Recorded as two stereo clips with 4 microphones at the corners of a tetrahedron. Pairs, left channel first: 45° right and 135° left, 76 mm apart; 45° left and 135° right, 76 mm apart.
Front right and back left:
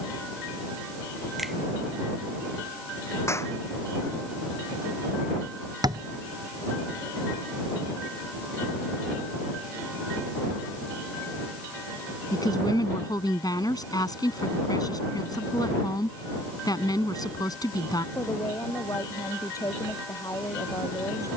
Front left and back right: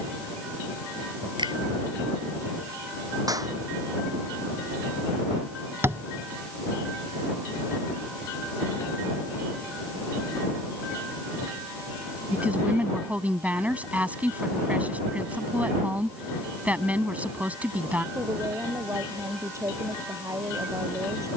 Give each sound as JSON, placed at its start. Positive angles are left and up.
{"t": 1.4, "sound": "a finger snap", "azimuth_deg": -135}
{"t": 3.3, "sound": "a clap", "azimuth_deg": -100}
{"t": 5.8, "sound": "tapping", "azimuth_deg": 165}
{"t": 12.3, "sound": "a woman speaking", "azimuth_deg": -65}
{"t": 18.1, "sound": "a woman speaking", "azimuth_deg": -90}